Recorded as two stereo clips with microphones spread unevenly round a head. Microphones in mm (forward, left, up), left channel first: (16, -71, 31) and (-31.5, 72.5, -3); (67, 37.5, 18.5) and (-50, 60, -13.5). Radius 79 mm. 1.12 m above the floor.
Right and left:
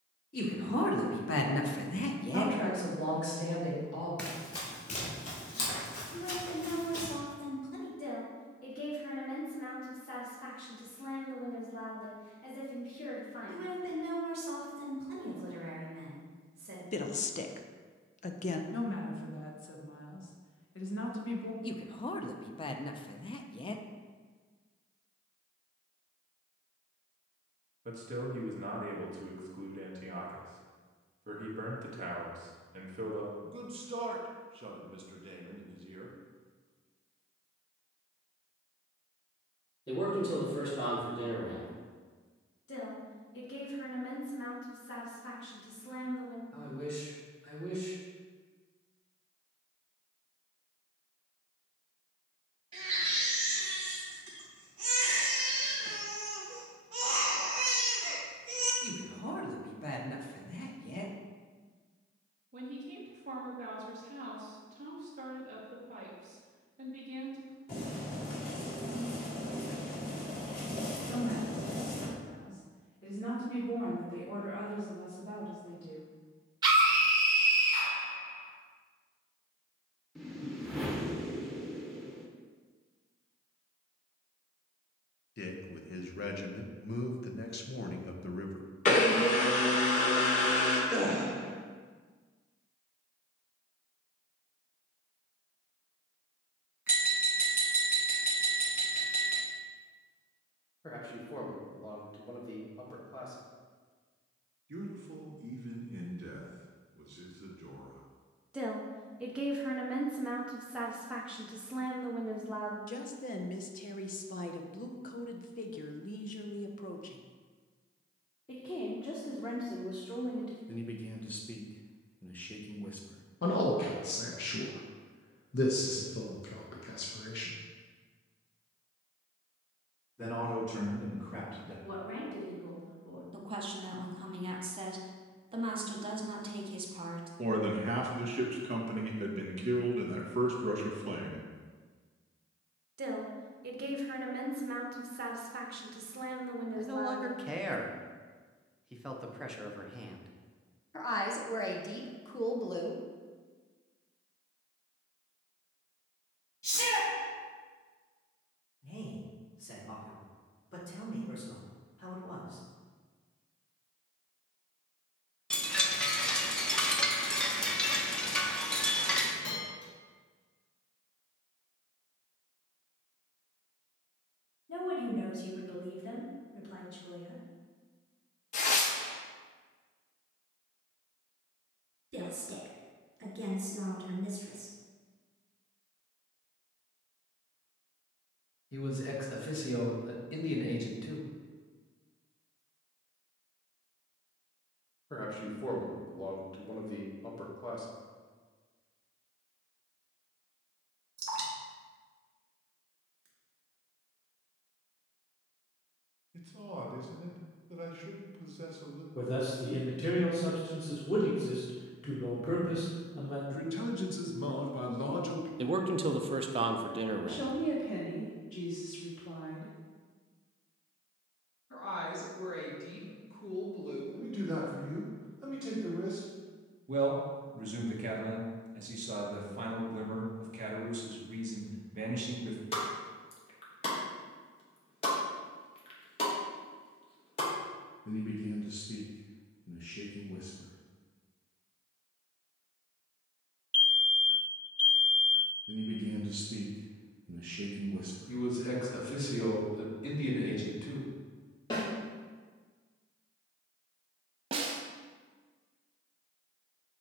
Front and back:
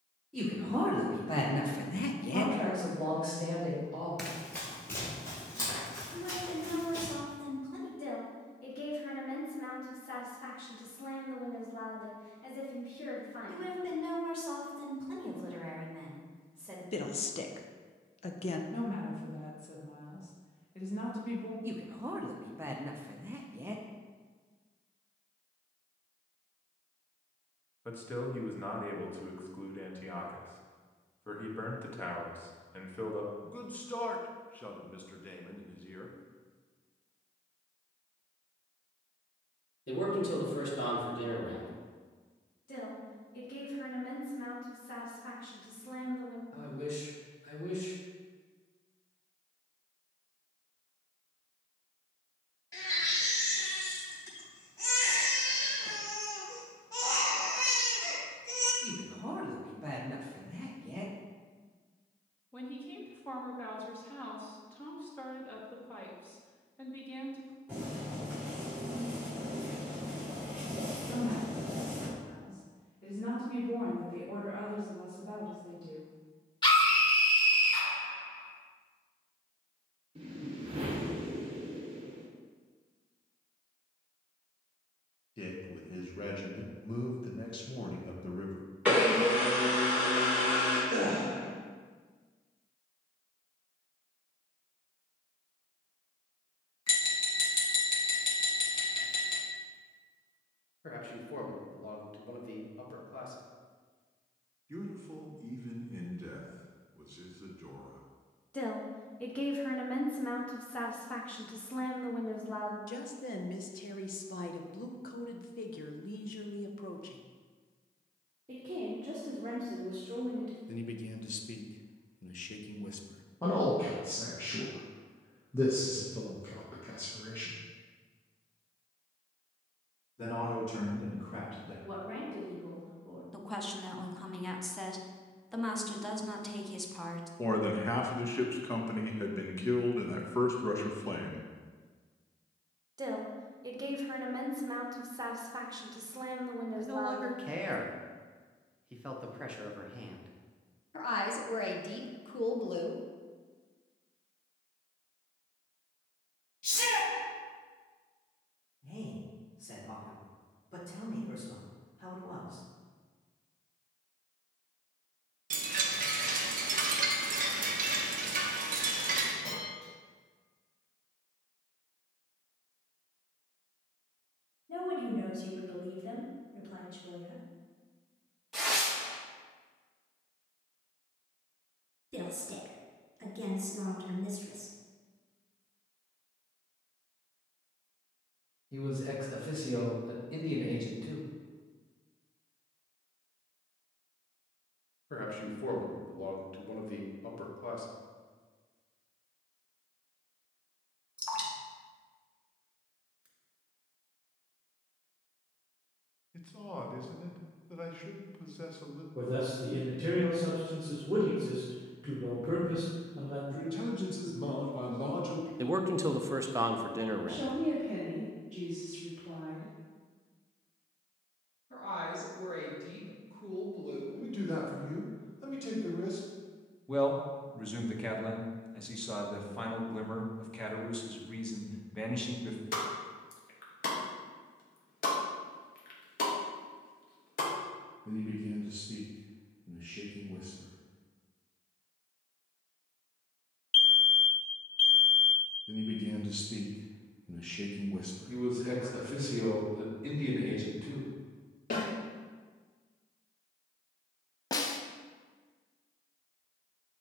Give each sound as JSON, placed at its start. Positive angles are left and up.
{"t": 0.3, "sound": "a man speaking", "azimuth_deg": -100, "distance_m": 1.7}
{"t": 2.3, "sound": "a woman speaking", "azimuth_deg": -75, "distance_m": 2.0}
{"t": 4.2, "sound": "running footsteps", "azimuth_deg": -50, "distance_m": 1.1}
{"t": 6.1, "sound": "a woman speaking", "azimuth_deg": -115, "distance_m": 1.9}
{"t": 8.0, "sound": "a woman speaking", "azimuth_deg": -35, "distance_m": 1.8}
{"t": 13.5, "sound": "a woman speaking", "azimuth_deg": 95, "distance_m": 1.5}
{"t": 16.9, "sound": "a woman speaking", "azimuth_deg": -40, "distance_m": 0.5}
{"t": 18.7, "sound": "a woman speaking", "azimuth_deg": -65, "distance_m": 1.1}
{"t": 21.6, "sound": "a man speaking", "azimuth_deg": -135, "distance_m": 0.6}
{"t": 27.9, "sound": "a man speaking", "azimuth_deg": 65, "distance_m": 1.3}
{"t": 33.4, "sound": "a man speaking", "azimuth_deg": 75, "distance_m": 0.7}
{"t": 39.9, "sound": "a man speaking", "azimuth_deg": -10, "distance_m": 2.5}
{"t": 42.7, "sound": "a woman speaking", "azimuth_deg": -50, "distance_m": 2.0}
{"t": 46.5, "sound": "a man speaking", "azimuth_deg": 15, "distance_m": 2.0}
{"t": 52.7, "sound": "a baby crying", "azimuth_deg": 45, "distance_m": 2.5}
{"t": 58.8, "sound": "a man speaking", "azimuth_deg": -110, "distance_m": 1.2}
{"t": 62.5, "sound": "a woman speaking", "azimuth_deg": 65, "distance_m": 1.5}
{"t": 67.7, "sound": "boiling", "azimuth_deg": -110, "distance_m": 1.6}
{"t": 71.1, "sound": "a woman speaking", "azimuth_deg": -50, "distance_m": 2.5}
{"t": 76.6, "sound": "a scream", "azimuth_deg": 40, "distance_m": 2.5}
{"t": 80.2, "sound": "a whoosh", "azimuth_deg": -170, "distance_m": 0.8}
{"t": 85.4, "sound": "a man speaking", "azimuth_deg": -70, "distance_m": 0.7}
{"t": 88.8, "sound": "a blender", "azimuth_deg": -115, "distance_m": 1.5}
{"t": 90.9, "sound": "a gasp", "azimuth_deg": -160, "distance_m": 1.0}
{"t": 96.9, "sound": "tapping", "azimuth_deg": 20, "distance_m": 2.0}
{"t": 100.8, "sound": "a man speaking", "azimuth_deg": 0, "distance_m": 1.3}
{"t": 104.7, "sound": "a man speaking", "azimuth_deg": 100, "distance_m": 1.9}
{"t": 108.5, "sound": "a woman speaking", "azimuth_deg": 90, "distance_m": 0.6}
{"t": 112.9, "sound": "a woman speaking", "azimuth_deg": -30, "distance_m": 0.7}
{"t": 118.5, "sound": "a woman speaking", "azimuth_deg": -135, "distance_m": 0.9}
{"t": 120.7, "sound": "a man speaking", "azimuth_deg": 10, "distance_m": 0.7}
{"t": 123.4, "sound": "a man speaking", "azimuth_deg": -90, "distance_m": 0.8}
{"t": 130.2, "sound": "a man speaking", "azimuth_deg": 25, "distance_m": 2.5}
{"t": 131.8, "sound": "a woman speaking", "azimuth_deg": -100, "distance_m": 2.5}
{"t": 133.3, "sound": "a woman speaking", "azimuth_deg": 95, "distance_m": 0.9}
{"t": 137.4, "sound": "a man speaking", "azimuth_deg": 60, "distance_m": 0.9}
{"t": 143.0, "sound": "a woman speaking", "azimuth_deg": 115, "distance_m": 1.0}
{"t": 146.8, "sound": "a man speaking", "azimuth_deg": 155, "distance_m": 0.7}
{"t": 150.9, "sound": "a woman speaking", "azimuth_deg": -5, "distance_m": 0.7}
{"t": 156.6, "sound": "a shout", "azimuth_deg": 0, "distance_m": 1.2}
{"t": 158.8, "sound": "a man speaking", "azimuth_deg": -55, "distance_m": 2.5}
{"t": 165.5, "sound": "a chime", "azimuth_deg": -160, "distance_m": 0.5}
{"t": 169.4, "sound": "a bell", "azimuth_deg": -75, "distance_m": 1.7}
{"t": 174.7, "sound": "a woman speaking", "azimuth_deg": -55, "distance_m": 2.5}
{"t": 178.5, "sound": "tearing paper", "azimuth_deg": -95, "distance_m": 0.7}
{"t": 182.1, "sound": "a woman speaking", "azimuth_deg": 100, "distance_m": 2.5}
{"t": 188.7, "sound": "a man speaking", "azimuth_deg": -75, "distance_m": 1.4}
{"t": 195.1, "sound": "a man speaking", "azimuth_deg": -5, "distance_m": 1.1}
{"t": 201.2, "sound": "dripping", "azimuth_deg": 80, "distance_m": 1.8}
{"t": 206.3, "sound": "a man speaking", "azimuth_deg": 80, "distance_m": 1.1}
{"t": 209.2, "sound": "a man speaking", "azimuth_deg": -125, "distance_m": 1.2}
{"t": 213.5, "sound": "a man speaking", "azimuth_deg": -75, "distance_m": 1.0}
{"t": 215.6, "sound": "a man speaking", "azimuth_deg": 130, "distance_m": 0.5}
{"t": 217.3, "sound": "a woman speaking", "azimuth_deg": -115, "distance_m": 1.1}
{"t": 221.7, "sound": "a woman speaking", "azimuth_deg": -65, "distance_m": 2.5}
{"t": 224.1, "sound": "a man speaking", "azimuth_deg": 25, "distance_m": 2.5}
{"t": 226.9, "sound": "a man speaking", "azimuth_deg": 80, "distance_m": 1.1}
{"t": 232.7, "sound": "a pop", "azimuth_deg": -15, "distance_m": 1.1}
{"t": 238.1, "sound": "a man speaking", "azimuth_deg": -95, "distance_m": 0.8}
{"t": 243.7, "sound": "a fire alarm", "azimuth_deg": 95, "distance_m": 1.9}
{"t": 245.7, "sound": "a man speaking", "azimuth_deg": 75, "distance_m": 0.7}
{"t": 248.3, "sound": "a man speaking", "azimuth_deg": -115, "distance_m": 2.5}
{"t": 251.7, "sound": "a snare drum", "azimuth_deg": -5, "distance_m": 2.5}
{"t": 254.5, "sound": "a snare drum", "azimuth_deg": 50, "distance_m": 0.7}